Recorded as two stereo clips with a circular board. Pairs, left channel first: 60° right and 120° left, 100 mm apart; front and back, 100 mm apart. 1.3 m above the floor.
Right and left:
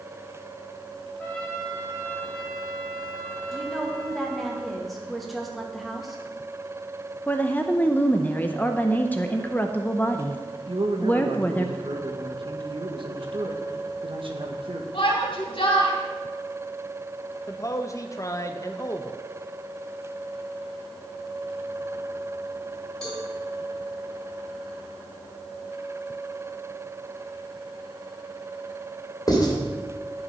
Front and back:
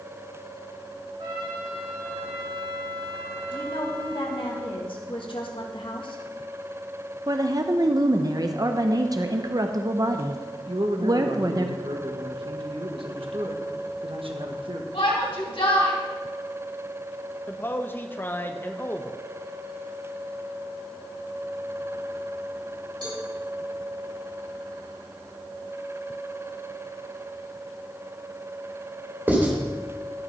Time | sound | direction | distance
1.2 | a trumpet | 135° right | 3.5 m
3.5 | a woman speaking | 30° left | 1.9 m
7.3 | a woman speaking | 130° right | 0.6 m
10.7 | a man speaking | 155° left | 1.4 m
14.9 | a shout | 30° right | 2.5 m
17.5 | a man speaking | 45° right | 0.5 m
23.0 | a cowbell | 140° right | 3 m
29.3 | writing | 110° right | 2.5 m